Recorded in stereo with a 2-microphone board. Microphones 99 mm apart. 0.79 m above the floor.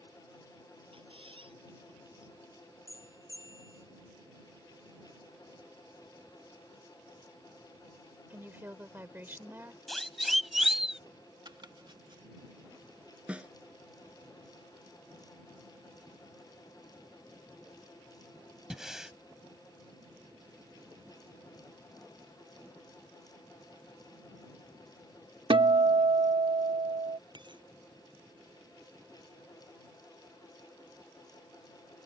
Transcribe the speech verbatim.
Can you feel the vibration there?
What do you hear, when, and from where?
0.9 s a squeak: 75° right (ahead or behind)
2.9 s a bell: 35° right (ahead or behind)
8.3 s a woman speaking: 20° right (ahead or behind)
9.9 s a siren: 5° left (ahead or behind); by 11.0 s 5° right (ahead or behind)
11.4 s chopping: 55° right (ahead or behind)
13.3 s a snare drum: 10° right (ahead or behind)
18.7 s breathing: 5° right (ahead or behind)
25.5 s a guitar: 65° right (ahead or behind)
27.4 s a dropped coin: 55° right (ahead or behind)